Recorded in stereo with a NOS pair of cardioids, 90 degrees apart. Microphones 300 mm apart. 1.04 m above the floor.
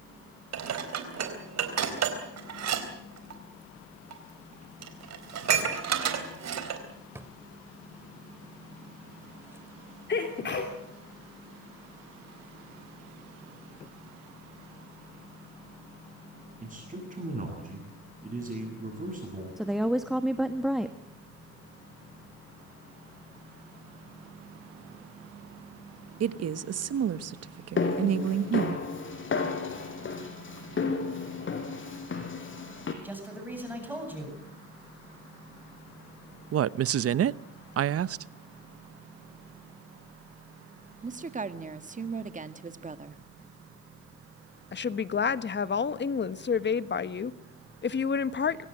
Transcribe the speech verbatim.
It's strict terminology. It is a reversible. So they always called me Button Bright. It is a similar certificate enabling him. Just for the reason I told you. What, Missus Innit? I asked. Mister Gardiner soon wrote again to his brother. I should be glad to have all England surveyed by you, if you would impart your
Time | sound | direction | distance
0.5 | dishes clattering | 60° right | 4 m
7.2 | a drawer | 10° right | 1.8 m
10.1 | a sneeze | 40° left | 3 m
16.6 | a man speaking | 25° right | 9.5 m
19.6 | a woman speaking | straight ahead | 1.2 m
26.2 | a woman speaking | 60° right | 1.4 m
27.8 | footsteps | 45° left | 3.5 m
33.0 | a man speaking | 5° right | 8.5 m
36.5 | a woman speaking | 50° right | 0.7 m
41.0 | a woman speaking | 25° right | 1.8 m
44.7 | a woman speaking | 40° left | 1.3 m